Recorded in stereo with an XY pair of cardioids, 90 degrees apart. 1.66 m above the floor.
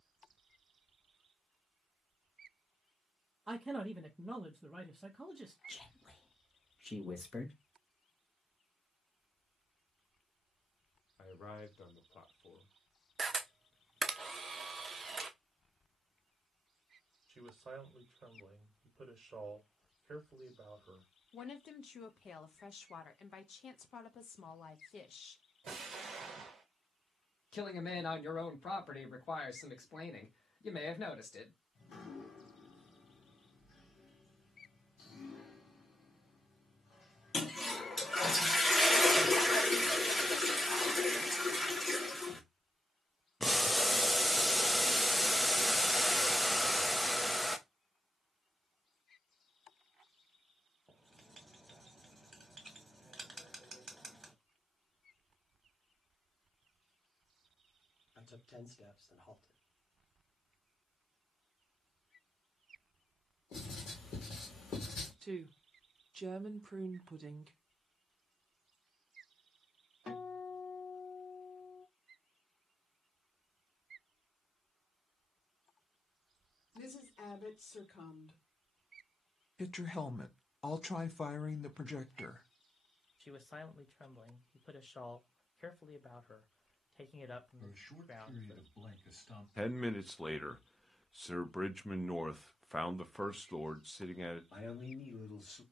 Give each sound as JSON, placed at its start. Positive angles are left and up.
{"t": 3.5, "sound": "a man speaking", "azimuth_deg": -10, "distance_m": 0.8}
{"t": 5.7, "sound": "a man speaking", "azimuth_deg": 35, "distance_m": 1.3}
{"t": 11.2, "sound": "a man speaking", "azimuth_deg": 65, "distance_m": 1.2}
{"t": 13.2, "sound": "a camera shutter", "azimuth_deg": -45, "distance_m": 0.6}
{"t": 17.3, "sound": "a man speaking", "azimuth_deg": -40, "distance_m": 1.3}
{"t": 21.3, "sound": "a woman speaking", "azimuth_deg": 60, "distance_m": 0.7}
{"t": 25.7, "sound": "an explosion", "azimuth_deg": -60, "distance_m": 0.8}
{"t": 27.5, "sound": "a man speaking", "azimuth_deg": 60, "distance_m": 1.2}
{"t": 31.8, "sound": "dripping", "azimuth_deg": 60, "distance_m": 1.6}
{"t": 37.3, "sound": "a toilet flushing", "azimuth_deg": 35, "distance_m": 1.7}
{"t": 43.4, "sound": "boiling", "azimuth_deg": 20, "distance_m": 0.7}
{"t": 50.9, "sound": "writing", "azimuth_deg": -25, "distance_m": 1.4}
{"t": 58.1, "sound": "a man speaking", "azimuth_deg": 50, "distance_m": 1.6}
{"t": 63.5, "sound": "writing", "azimuth_deg": 65, "distance_m": 1.6}
{"t": 65.2, "sound": "a woman speaking", "azimuth_deg": -40, "distance_m": 0.7}
{"t": 70.1, "sound": "a guitar", "azimuth_deg": 30, "distance_m": 1.7}
{"t": 76.8, "sound": "a woman speaking", "azimuth_deg": 60, "distance_m": 1.6}
{"t": 79.6, "sound": "a woman speaking", "azimuth_deg": 30, "distance_m": 0.7}
{"t": 83.2, "sound": "a man speaking", "azimuth_deg": 30, "distance_m": 0.8}
{"t": 87.6, "sound": "a man speaking", "azimuth_deg": 25, "distance_m": 2.0}
{"t": 89.6, "sound": "a man speaking", "azimuth_deg": 10, "distance_m": 0.7}
{"t": 94.5, "sound": "a man speaking", "azimuth_deg": 45, "distance_m": 1.5}